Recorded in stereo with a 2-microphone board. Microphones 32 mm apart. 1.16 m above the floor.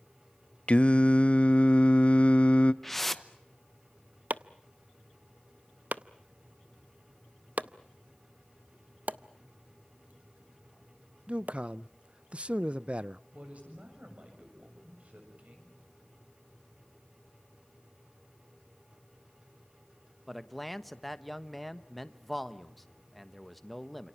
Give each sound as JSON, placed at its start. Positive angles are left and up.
{"t": 0.7, "sound": "singing", "side_deg": 45, "distance_m": 0.6}
{"t": 2.8, "sound": "a whoosh", "side_deg": 5, "distance_m": 0.9}
{"t": 4.3, "sound": "chopping", "side_deg": -55, "distance_m": 0.6}
{"t": 11.3, "sound": "a man speaking", "side_deg": -40, "distance_m": 0.6}
{"t": 13.3, "sound": "a man speaking", "side_deg": -50, "distance_m": 7.0}
{"t": 20.3, "sound": "a man speaking", "side_deg": 0, "distance_m": 1.1}